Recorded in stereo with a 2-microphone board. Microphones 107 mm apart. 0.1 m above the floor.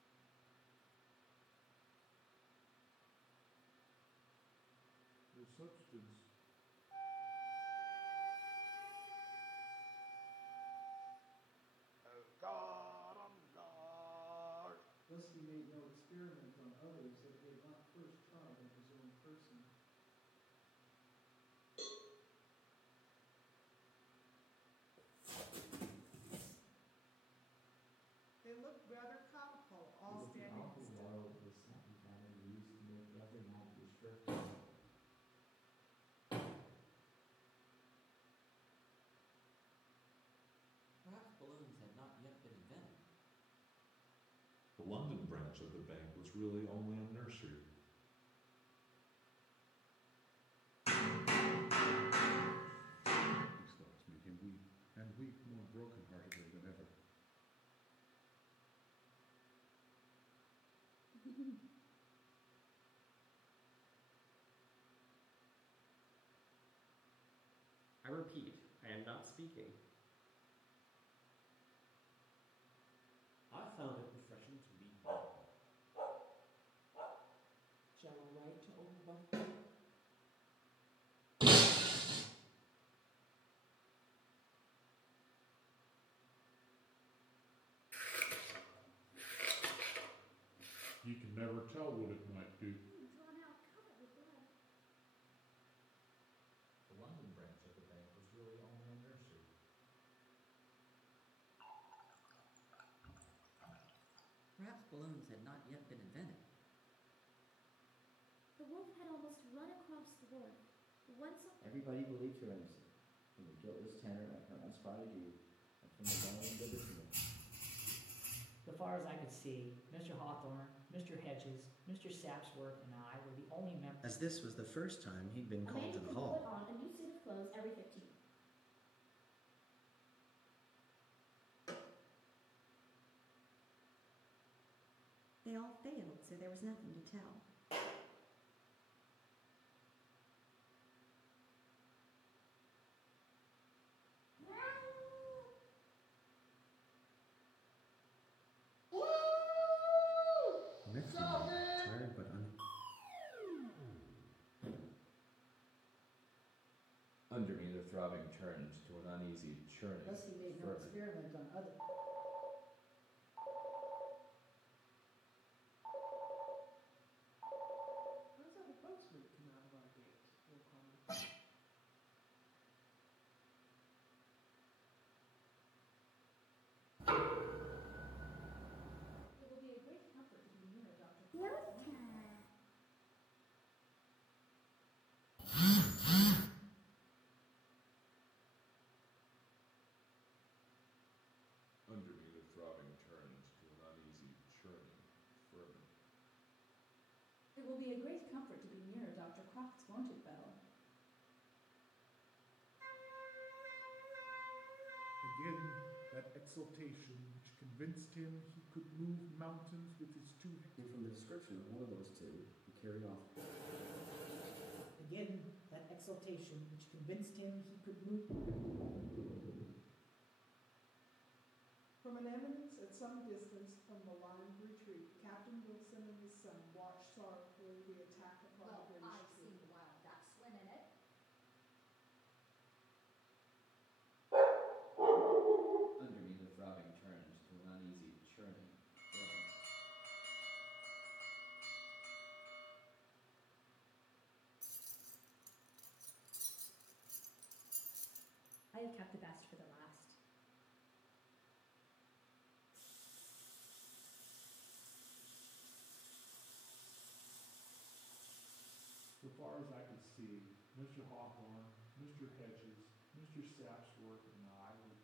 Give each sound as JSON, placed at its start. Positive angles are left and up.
{"t": 5.3, "sound": "a man speaking", "side_deg": 0, "distance_m": 4.0}
{"t": 6.9, "sound": "a flute", "side_deg": 35, "distance_m": 0.5}
{"t": 12.1, "sound": "singing", "side_deg": -25, "distance_m": 0.7}
{"t": 15.1, "sound": "a man speaking", "side_deg": 65, "distance_m": 5.0}
{"t": 21.8, "sound": "a cowbell", "side_deg": 75, "distance_m": 3.5}
{"t": 25.0, "sound": "tape being pulled", "side_deg": -55, "distance_m": 2.5}
{"t": 28.4, "sound": "a woman speaking", "side_deg": 30, "distance_m": 1.5}
{"t": 30.1, "sound": "a man speaking", "side_deg": 50, "distance_m": 5.5}
{"t": 34.3, "sound": "a door slam", "side_deg": 45, "distance_m": 3.0}
{"t": 41.0, "sound": "a man speaking", "side_deg": 0, "distance_m": 3.0}
{"t": 44.8, "sound": "a man speaking", "side_deg": -5, "distance_m": 3.0}
{"t": 50.9, "sound": "hammering", "side_deg": 75, "distance_m": 1.8}
{"t": 53.6, "sound": "a man speaking", "side_deg": 10, "distance_m": 1.5}
{"t": 56.3, "sound": "a finger snap", "side_deg": -20, "distance_m": 0.9}
{"t": 61.1, "sound": "a giggle", "side_deg": 60, "distance_m": 1.0}
{"t": 68.0, "sound": "a man speaking", "side_deg": -15, "distance_m": 1.4}
{"t": 73.5, "sound": "a man speaking", "side_deg": 20, "distance_m": 2.5}
{"t": 75.0, "sound": "a dog barking", "side_deg": 85, "distance_m": 5.0}
{"t": 78.0, "sound": "a woman speaking", "side_deg": -60, "distance_m": 2.5}
{"t": 79.3, "sound": "a snare drum", "side_deg": -35, "distance_m": 2.0}
{"t": 81.4, "sound": "breaking glass", "side_deg": -50, "distance_m": 1.7}
{"t": 87.9, "sound": "scissors", "side_deg": 15, "distance_m": 1.5}
{"t": 91.0, "sound": "a man speaking", "side_deg": -20, "distance_m": 1.6}
{"t": 92.8, "sound": "a woman speaking", "side_deg": -35, "distance_m": 1.8}
{"t": 96.9, "sound": "a man speaking", "side_deg": -20, "distance_m": 4.5}
{"t": 101.6, "sound": "a running tap", "side_deg": 15, "distance_m": 0.8}
{"t": 104.6, "sound": "a man speaking", "side_deg": -5, "distance_m": 1.3}
{"t": 108.6, "sound": "a woman speaking", "side_deg": 15, "distance_m": 1.2}
{"t": 111.6, "sound": "a man speaking", "side_deg": -15, "distance_m": 3.0}
{"t": 116.0, "sound": "writing", "side_deg": 60, "distance_m": 3.5}
{"t": 118.7, "sound": "a man speaking", "side_deg": 0, "distance_m": 3.0}
{"t": 124.0, "sound": "a man speaking", "side_deg": 5, "distance_m": 1.1}
{"t": 125.7, "sound": "a woman speaking", "side_deg": 15, "distance_m": 3.0}
{"t": 131.7, "sound": "a gunshot", "side_deg": 35, "distance_m": 1.1}
{"t": 135.4, "sound": "a woman speaking", "side_deg": -20, "distance_m": 1.1}
{"t": 137.7, "sound": "a clap", "side_deg": 80, "distance_m": 5.0}
{"t": 144.4, "sound": "a cat meowing", "side_deg": 55, "distance_m": 5.0}
{"t": 148.9, "sound": "a shout", "side_deg": 45, "distance_m": 3.5}
{"t": 150.8, "sound": "a man speaking", "side_deg": 20, "distance_m": 1.3}
{"t": 152.6, "sound": "crushing", "side_deg": -15, "distance_m": 0.5}
{"t": 157.3, "sound": "a man speaking", "side_deg": -25, "distance_m": 2.0}
{"t": 160.1, "sound": "a man speaking", "side_deg": -10, "distance_m": 3.5}
{"t": 161.8, "sound": "a phone ringing", "side_deg": 5, "distance_m": 1.6}
{"t": 168.4, "sound": "a woman speaking", "side_deg": 15, "distance_m": 3.5}
{"t": 171.1, "sound": "a guitar", "side_deg": 35, "distance_m": 1.0}
{"t": 177.0, "sound": "knocking", "side_deg": -60, "distance_m": 2.5}
{"t": 179.4, "sound": "a woman speaking", "side_deg": 65, "distance_m": 2.5}
{"t": 181.3, "sound": "a child speaking", "side_deg": 25, "distance_m": 1.0}
{"t": 185.4, "sound": "a phone buzzing", "side_deg": 55, "distance_m": 0.6}
{"t": 191.9, "sound": "a man speaking", "side_deg": 35, "distance_m": 1.9}
{"t": 197.6, "sound": "a woman speaking", "side_deg": 30, "distance_m": 3.0}
{"t": 202.8, "sound": "a flute", "side_deg": -25, "distance_m": 1.4}
{"t": 205.2, "sound": "a man speaking", "side_deg": -15, "distance_m": 1.3}
{"t": 210.8, "sound": "a man speaking", "side_deg": -40, "distance_m": 2.0}
{"t": 213.4, "sound": "boiling", "side_deg": 75, "distance_m": 5.5}
{"t": 215.0, "sound": "a man speaking", "side_deg": 55, "distance_m": 2.5}
{"t": 218.3, "sound": "a splash", "side_deg": 45, "distance_m": 1.9}
{"t": 222.0, "sound": "a woman speaking", "side_deg": 55, "distance_m": 5.5}
{"t": 228.6, "sound": "a woman speaking", "side_deg": 35, "distance_m": 4.0}
{"t": 234.3, "sound": "a dog barking", "side_deg": -50, "distance_m": 1.1}
{"t": 236.0, "sound": "a man speaking", "side_deg": 15, "distance_m": 3.0}
{"t": 239.0, "sound": "an alarm", "side_deg": 25, "distance_m": 4.0}
{"t": 244.6, "sound": "keys jangling", "side_deg": -40, "distance_m": 0.9}
{"t": 248.7, "sound": "a woman speaking", "side_deg": 25, "distance_m": 1.7}
{"t": 252.7, "sound": "a running tap", "side_deg": 70, "distance_m": 4.0}
{"t": 259.2, "sound": "a man speaking", "side_deg": -5, "distance_m": 3.5}